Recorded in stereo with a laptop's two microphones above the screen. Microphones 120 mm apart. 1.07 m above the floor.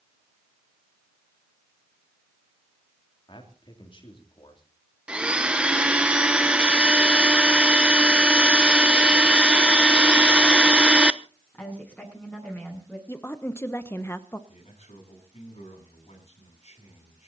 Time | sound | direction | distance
3.3 | a man speaking | 45° left (ahead or behind) | 2.5 m
5.1 | a blender | 10° right (ahead or behind) | 0.8 m
11.5 | a woman speaking | 15° left (ahead or behind) | 9 m
13.1 | a woman speaking | 20° left (ahead or behind) | 0.9 m
14.5 | a man speaking | 65° left (ahead or behind) | 8 m